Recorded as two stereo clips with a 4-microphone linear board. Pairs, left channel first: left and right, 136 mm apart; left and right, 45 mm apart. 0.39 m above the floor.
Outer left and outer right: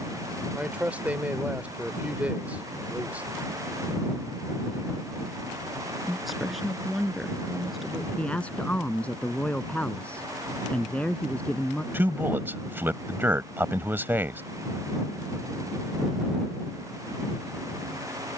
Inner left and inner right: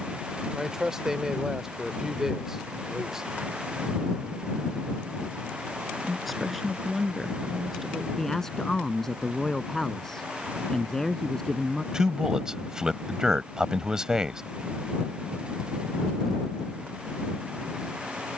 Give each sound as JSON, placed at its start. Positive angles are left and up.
{"t": 0.6, "sound": "a man speaking", "side_deg": -10}
{"t": 6.0, "sound": "a woman speaking", "side_deg": 0}
{"t": 8.2, "sound": "a man speaking", "side_deg": 10}
{"t": 11.9, "sound": "a man speaking", "side_deg": -15}